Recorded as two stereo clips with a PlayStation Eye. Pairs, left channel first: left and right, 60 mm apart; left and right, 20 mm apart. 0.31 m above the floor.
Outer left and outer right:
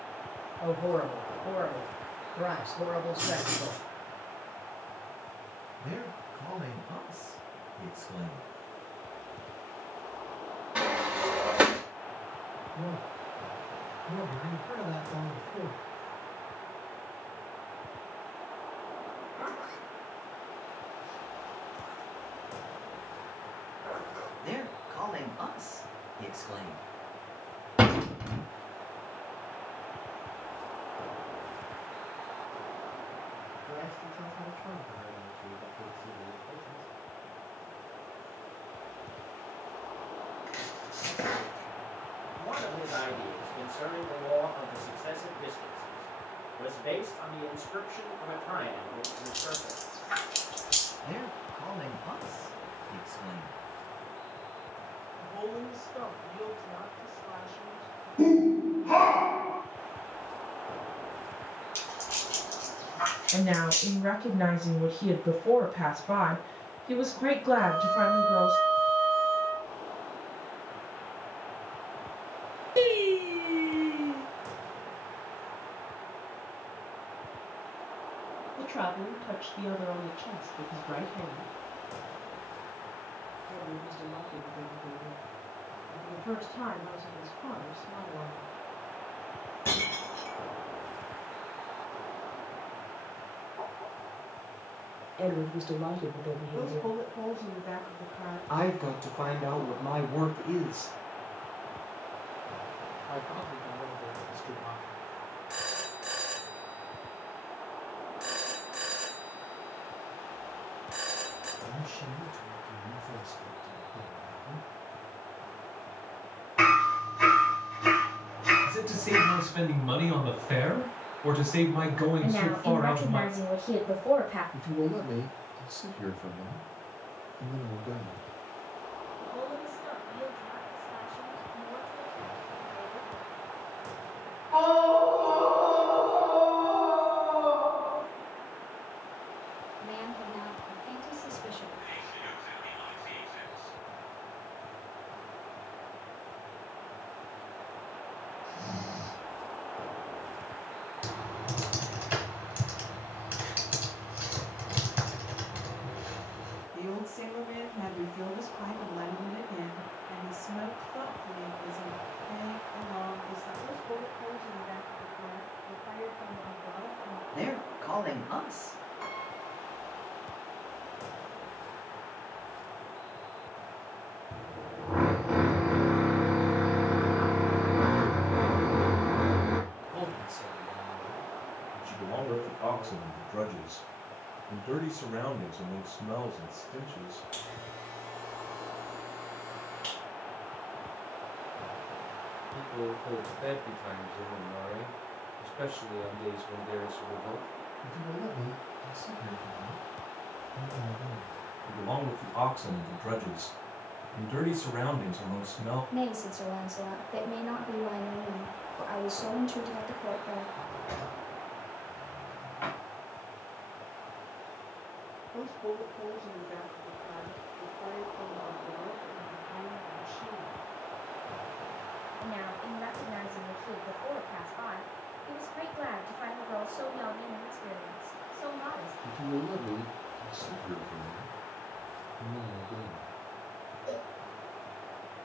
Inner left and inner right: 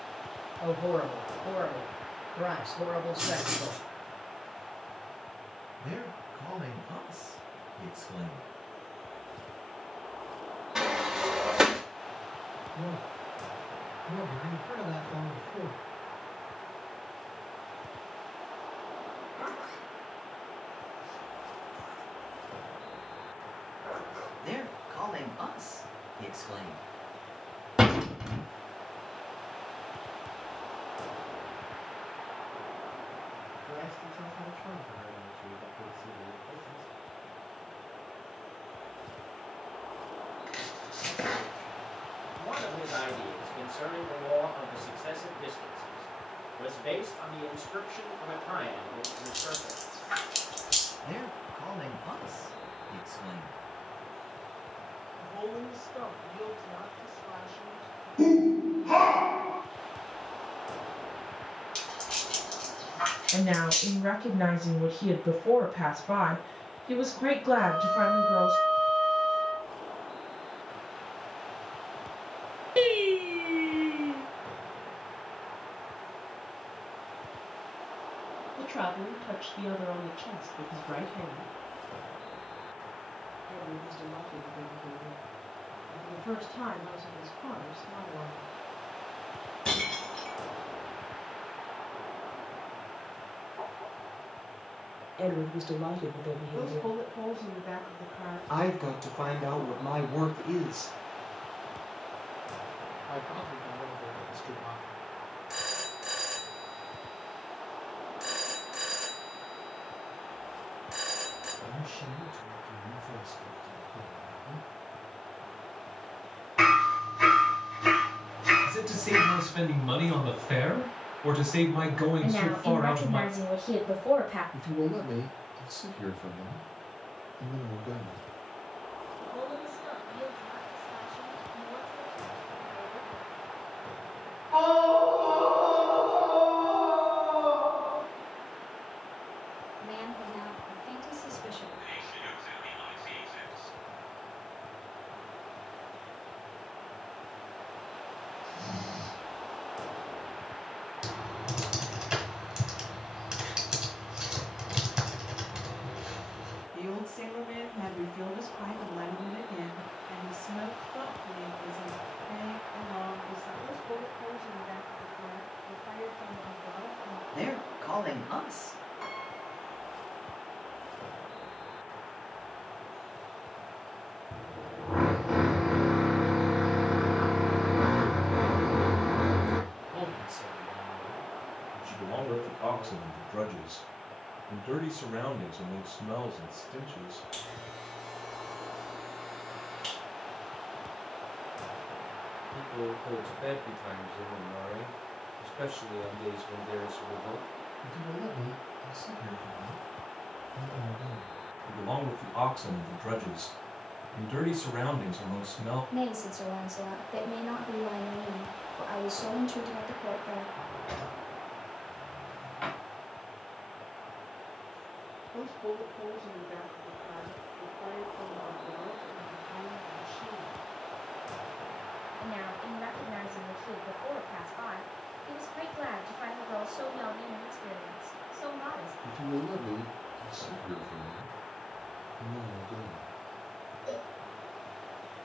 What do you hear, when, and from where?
0.6 s a man speaking: 40° left (ahead or behind), 1.1 m; by 3.8 s 20° left (ahead or behind), 2.5 m
3.2 s writing: 30° right (ahead or behind), 1.1 m
5.8 s a man speaking: 30° right (ahead or behind), 2.0 m
10.8 s a sliding door: 20° right (ahead or behind), 1.0 m
12.7 s a man speaking: 35° left (ahead or behind), 1.9 m
19.1 s a zipper: 20° right (ahead or behind), 1.3 m
24.4 s a man speaking: 15° right (ahead or behind), 1.3 m
27.8 s a door slam: 20° right (ahead or behind), 1.2 m
33.5 s a man speaking: 30° right (ahead or behind), 1.7 m
40.5 s chopping: 45° left (ahead or behind), 1.3 m
42.4 s a man speaking: 45° left (ahead or behind), 1.8 m
49.0 s a rattle: 10° left (ahead or behind), 0.8 m
51.0 s a man speaking: 5° right (ahead or behind), 2.5 m
55.2 s a woman speaking: 5° left (ahead or behind), 1.1 m
58.2 s a shout: 30° left (ahead or behind), 1.5 m
61.8 s a rattle: 45° left (ahead or behind), 1.5 m
63.3 s a woman speaking: 5° right (ahead or behind), 2.5 m
67.6 s a violin: 5° right (ahead or behind), 2.5 m
72.8 s singing: 85° right, 0.7 m
78.6 s a woman speaking: 25° left (ahead or behind), 1.4 m
83.5 s a woman speaking: 40° left (ahead or behind), 3 m
89.7 s breaking glass: 45° left (ahead or behind), 1.2 m
93.6 s tapping: 75° left (ahead or behind), 1.4 m
95.2 s a woman speaking: 20° right (ahead or behind), 1.0 m
96.5 s a woman speaking: 40° left (ahead or behind), 3 m
98.5 s a man speaking: 25° left (ahead or behind), 1.2 m
103.1 s a man speaking: 30° left (ahead or behind), 1.4 m
105.5 s a phone ringing: 15° right (ahead or behind), 0.8 m
111.6 s a man speaking: 5° left (ahead or behind), 3 m
116.6 s hammering: 15° left (ahead or behind), 1.4 m
118.7 s a man speaking: 30° right (ahead or behind), 1.8 m
122.2 s a woman speaking: 30° left (ahead or behind), 1.5 m
124.5 s a man speaking: 15° left (ahead or behind), 1.4 m
129.2 s a woman speaking: 5° right (ahead or behind), 2.5 m
134.5 s a scream: 30° right (ahead or behind), 1.7 m
139.8 s a woman speaking: 20° left (ahead or behind), 0.9 m
141.8 s whispering: 40° left (ahead or behind), 1.6 m
148.4 s snoring: 30° left (ahead or behind), 1.6 m
151.0 s typing on a keyboard: 30° right (ahead or behind), 1.5 m
156.7 s a woman speaking: 50° left (ahead or behind), 1.4 m
163.6 s a woman speaking: 30° right (ahead or behind), 1.5 m
167.3 s a man speaking: 25° left (ahead or behind), 2.5 m
169.0 s a piano: 10° left (ahead or behind), 1.6 m
174.3 s a drill: 10° right (ahead or behind), 1.2 m
179.7 s a man speaking: 20° right (ahead or behind), 1.2 m
181.9 s a man speaking: 50° left (ahead or behind), 2.0 m
187.3 s a buzzer: 20° left (ahead or behind), 1.8 m
192.5 s a man speaking: 15° right (ahead or behind), 1.3 m
197.8 s a man speaking: 35° left (ahead or behind), 2 m
201.7 s a man speaking: 35° left (ahead or behind), 2 m
205.9 s a woman speaking: 10° right (ahead or behind), 1.2 m
210.6 s a drawer: 45° left (ahead or behind), 1.7 m
215.3 s a woman speaking: 15° left (ahead or behind), 1.0 m
222.2 s a woman speaking: 40° right (ahead or behind), 1.1 m
229.0 s a man speaking: 25° right (ahead or behind), 0.9 m
233.9 s a cowbell: 35° left (ahead or behind), 1.8 m